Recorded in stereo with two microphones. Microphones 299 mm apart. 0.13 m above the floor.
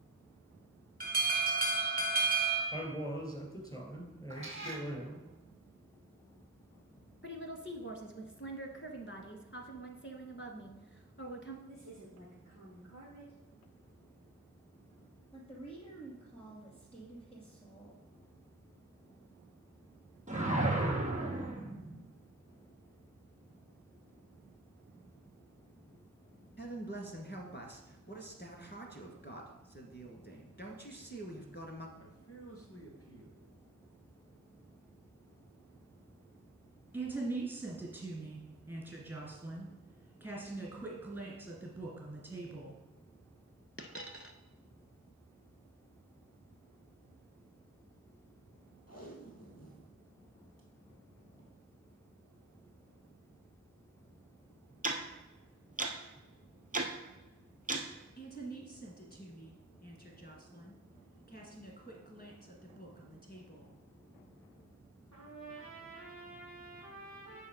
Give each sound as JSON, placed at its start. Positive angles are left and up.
{"t": 1.0, "sound": "an alarm", "side_deg": -30, "distance_m": 1.6}
{"t": 2.7, "sound": "a man speaking", "side_deg": 10, "distance_m": 2.5}
{"t": 4.3, "sound": "a cat meowing", "side_deg": -40, "distance_m": 1.7}
{"t": 7.2, "sound": "a woman speaking", "side_deg": 40, "distance_m": 1.3}
{"t": 11.7, "sound": "a woman speaking", "side_deg": 55, "distance_m": 3.5}
{"t": 15.3, "sound": "a woman speaking", "side_deg": 20, "distance_m": 2.5}
{"t": 20.3, "sound": "a whoosh", "side_deg": -25, "distance_m": 1.8}
{"t": 26.6, "sound": "a man speaking", "side_deg": 35, "distance_m": 1.5}
{"t": 32.0, "sound": "a man speaking", "side_deg": 50, "distance_m": 2.5}
{"t": 36.9, "sound": "a woman speaking", "side_deg": -5, "distance_m": 2.0}
{"t": 43.8, "sound": "a dropped coin", "side_deg": 45, "distance_m": 0.8}
{"t": 48.9, "sound": "tape being pulled", "side_deg": 55, "distance_m": 1.8}
{"t": 54.8, "sound": "ticking", "side_deg": -25, "distance_m": 1.3}
{"t": 58.2, "sound": "a woman speaking", "side_deg": 30, "distance_m": 1.4}
{"t": 65.1, "sound": "a trumpet", "side_deg": 65, "distance_m": 3.0}